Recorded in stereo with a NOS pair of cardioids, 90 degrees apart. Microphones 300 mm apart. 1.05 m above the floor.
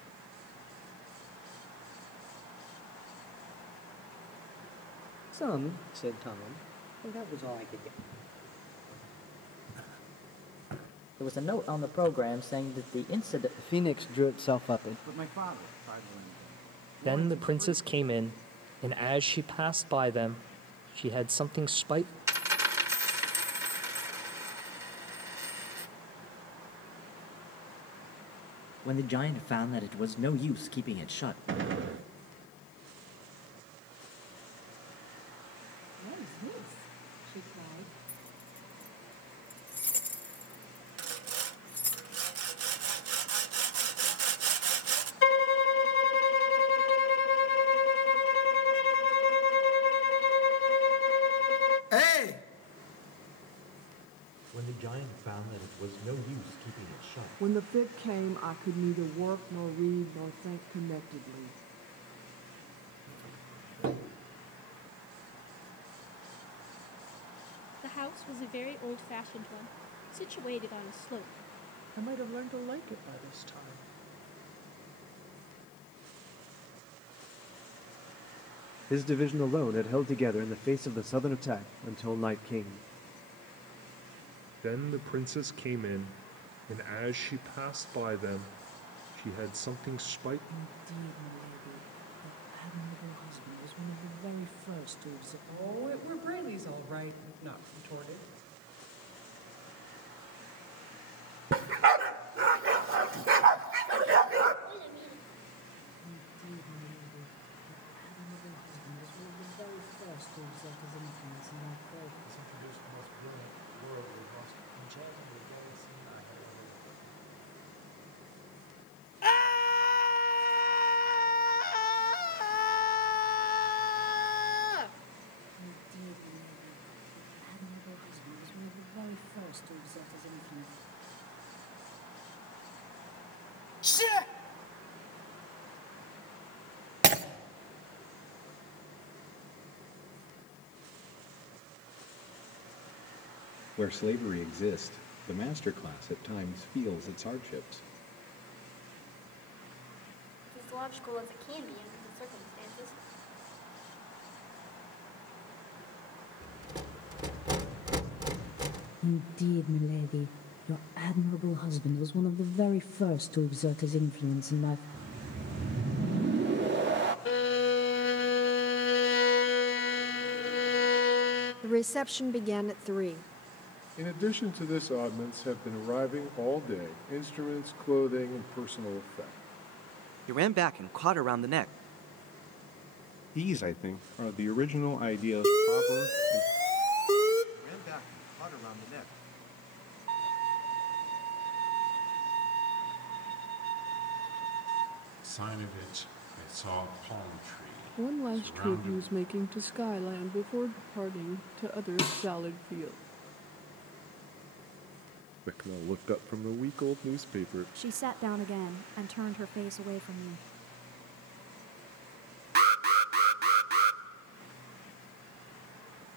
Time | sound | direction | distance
5.3 | a man speaking | 10° left | 0.8 m
8.0 | footsteps | 70° right | 4 m
11.2 | a man speaking | 15° left | 1.1 m
13.6 | a man speaking | 15° left | 0.7 m
15.1 | a man speaking | 65° right | 1.2 m
17.1 | a man speaking | 15° right | 0.5 m
22.3 | a dropped coin | 10° right | 1.8 m
28.9 | a man speaking | 35° left | 1.0 m
31.5 | a gunshot | 40° right | 1.0 m
36.0 | a woman speaking | 65° right | 1.9 m
38.1 | keys jangling | 5° left | 1.2 m
41.0 | sawing | 55° right | 0.8 m
45.2 | a violin | 45° left | 0.7 m
51.9 | a shout | 55° left | 1.0 m
54.5 | a man speaking | 55° right | 3 m
57.4 | a woman speaking | 60° right | 0.8 m
63.1 | a doorbell | 55° right | 1.9 m
67.8 | a woman speaking | 25° left | 1.1 m
72.0 | a woman speaking | 40° right | 1.2 m
78.9 | a man speaking | straight ahead | 0.8 m
84.6 | a man speaking | 40° right | 0.9 m
90.5 | a woman speaking | 70° right | 1.1 m
95.5 | a woman speaking | 60° right | 3 m
101.5 | a dog barking | 45° right | 1.7 m
104.7 | a child speaking | 65° right | 3 m
106.0 | a woman speaking | 20° left | 2 m
112.2 | a man speaking | 60° right | 3 m
119.2 | a scream | 30° left | 1.1 m
125.6 | a woman speaking | 60° right | 1.7 m
133.8 | a shout | 15° left | 1.5 m
137.0 | breaking glass | 35° right | 1.8 m
143.8 | a man speaking | 20° left | 1.3 m
150.5 | a woman speaking | 5° left | 3 m
156.4 | a rattle | 15° right | 2.5 m
159.0 | a woman speaking | 30° left | 0.8 m
164.9 | a whoosh | 35° right | 1.3 m
167.2 | a violin | 40° left | 1.3 m
171.6 | a woman speaking | straight ahead | 0.5 m
174.0 | a man speaking | 5° left | 1.6 m
180.3 | a man speaking | 70° right | 0.6 m
183.3 | a man speaking | 25° left | 1.0 m
185.4 | an alarm | 10° right | 2.0 m
187.5 | a man speaking | 55° left | 1.6 m
190.1 | a violin | 60° right | 3.5 m
195.2 | a man speaking | 60° right | 3 m
198.0 | a woman speaking | 5° right | 0.6 m
202.0 | a snare drum | 20° left | 1.3 m
205.5 | a man speaking | 45° right | 0.5 m
207.8 | a woman speaking | 65° right | 0.6 m
212.6 | an alarm | 35° right | 1.3 m